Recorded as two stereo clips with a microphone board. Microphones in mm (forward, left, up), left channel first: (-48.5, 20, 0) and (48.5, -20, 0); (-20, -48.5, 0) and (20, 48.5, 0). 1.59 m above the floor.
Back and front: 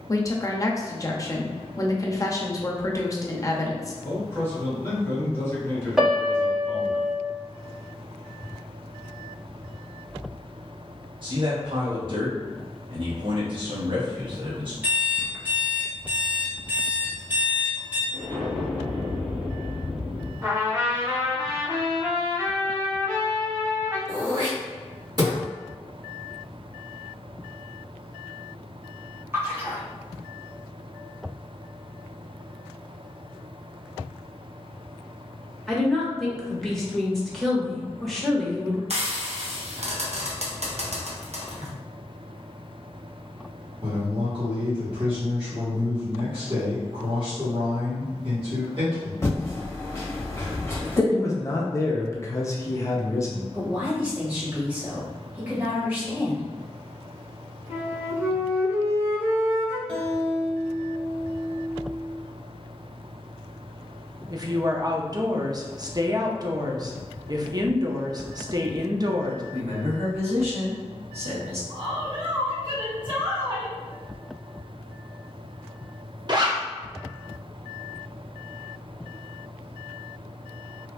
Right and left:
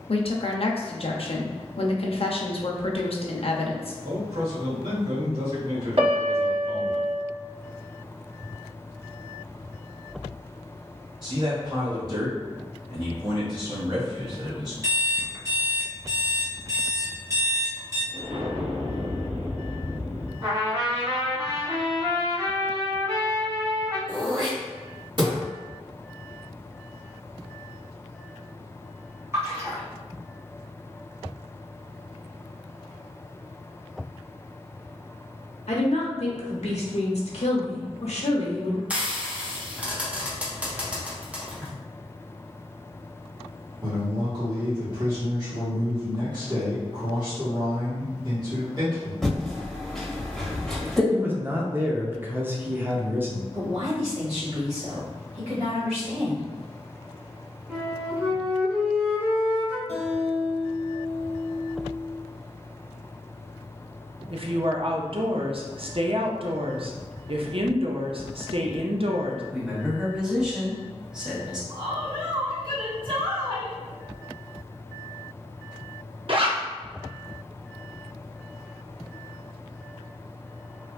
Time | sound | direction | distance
0.1 | a woman speaking | 140° right | 0.6 m
4.0 | a man speaking | 90° left | 1.8 m
6.0 | a piano | 60° left | 1.3 m
11.2 | a man speaking | 20° left | 1.6 m
14.8 | an alarm clock | 40° left | 1.0 m
18.1 | an explosion | 70° left | 1.2 m
20.4 | a trumpet | 35° left | 1.6 m
24.1 | throat clearing | 25° left | 1.9 m
29.3 | a splash | 25° left | 1.5 m
35.7 | a woman speaking | 115° right | 0.8 m
38.9 | frying | 10° right | 0.8 m
43.8 | a man speaking | 20° left | 1.4 m
49.2 | typing on a keyboard | 165° left | 1.0 m
51.1 | a man speaking | 125° left | 0.6 m
53.5 | a man speaking | 55° left | 1.8 m
57.7 | a flute | 20° left | 0.8 m
59.9 | a guitar | 125° right | 1.0 m
64.3 | a woman speaking | 35° left | 0.5 m
69.5 | a man speaking | 15° right | 1.1 m
71.7 | a woman speaking | 25° left | 1.6 m
76.3 | a zipper | 30° left | 0.6 m